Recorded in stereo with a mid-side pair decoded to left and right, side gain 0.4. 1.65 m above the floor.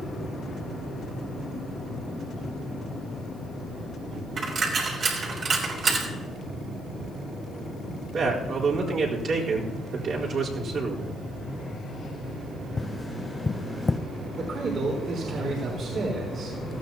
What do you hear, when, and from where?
4.4 s a dropped coin: 55° right, 3 m
8.1 s a man speaking: 65° right, 4 m
12.8 s tapping: 25° left, 0.6 m
14.4 s a man speaking: 65° right, 4.5 m